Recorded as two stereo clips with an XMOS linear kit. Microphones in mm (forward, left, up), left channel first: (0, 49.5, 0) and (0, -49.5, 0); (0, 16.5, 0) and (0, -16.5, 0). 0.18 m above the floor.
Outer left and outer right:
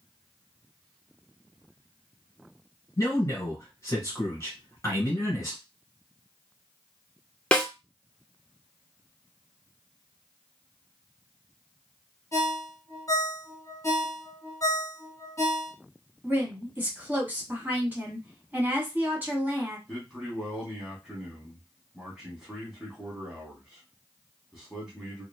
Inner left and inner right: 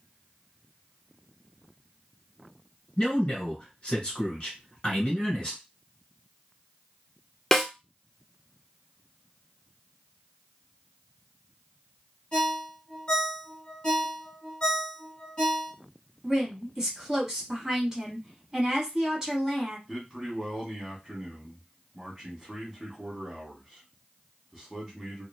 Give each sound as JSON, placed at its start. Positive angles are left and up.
{"t": 3.0, "sound": "a man speaking", "side_deg": 30, "distance_m": 1.9}
{"t": 7.5, "sound": "a snare drum", "side_deg": 10, "distance_m": 0.8}
{"t": 12.3, "sound": "a ringtone", "side_deg": 30, "distance_m": 1.0}
{"t": 16.2, "sound": "a woman speaking", "side_deg": -20, "distance_m": 1.4}
{"t": 19.9, "sound": "a man speaking", "side_deg": -5, "distance_m": 1.2}